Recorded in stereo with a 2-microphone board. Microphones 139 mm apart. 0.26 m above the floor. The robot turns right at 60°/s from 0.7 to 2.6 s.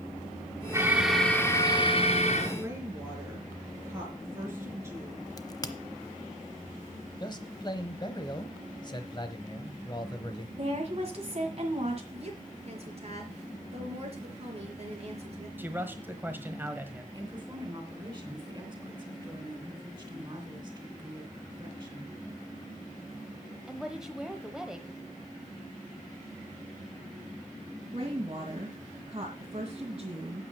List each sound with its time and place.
0.7 s an alarm: 25° right, 1.2 m; by 2.5 s 80° left, 1.2 m
2.6 s a woman speaking: 20° right (ahead or behind), 4 m
5.4 s a crack: 25° left (ahead or behind), 0.8 m
7.2 s a man speaking: 30° left (ahead or behind), 1.1 m
10.6 s a woman speaking: 50° right (ahead or behind), 1.9 m
12.1 s a woman speaking: 50° right (ahead or behind), 3.5 m
15.6 s a man speaking: 15° right (ahead or behind), 1.3 m
17.1 s a woman speaking: 35° right (ahead or behind), 3 m
23.7 s a woman speaking: 5° right (ahead or behind), 0.9 m
27.9 s a woman speaking: 40° right (ahead or behind), 2 m